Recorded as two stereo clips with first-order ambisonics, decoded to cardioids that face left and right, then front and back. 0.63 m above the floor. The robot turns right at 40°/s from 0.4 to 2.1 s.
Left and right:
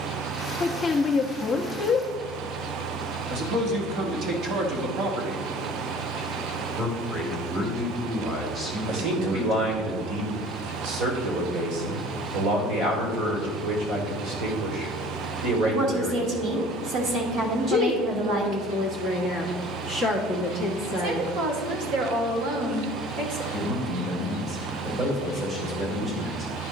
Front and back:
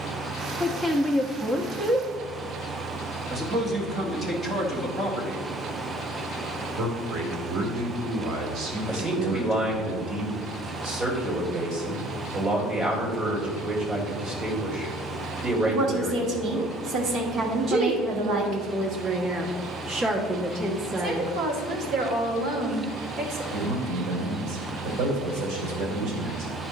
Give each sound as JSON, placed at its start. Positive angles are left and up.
{"t": 0.6, "sound": "a woman speaking", "azimuth_deg": 105, "distance_m": 0.6}
{"t": 3.3, "sound": "a man speaking", "azimuth_deg": -105, "distance_m": 1.5}
{"t": 6.8, "sound": "a man speaking", "azimuth_deg": -155, "distance_m": 1.5}
{"t": 8.9, "sound": "a man speaking", "azimuth_deg": -110, "distance_m": 2.5}
{"t": 15.7, "sound": "a woman speaking", "azimuth_deg": -130, "distance_m": 1.3}
{"t": 17.7, "sound": "a woman speaking", "azimuth_deg": -125, "distance_m": 1.3}
{"t": 21.0, "sound": "a woman speaking", "azimuth_deg": -120, "distance_m": 1.7}
{"t": 23.5, "sound": "a man speaking", "azimuth_deg": -145, "distance_m": 2.5}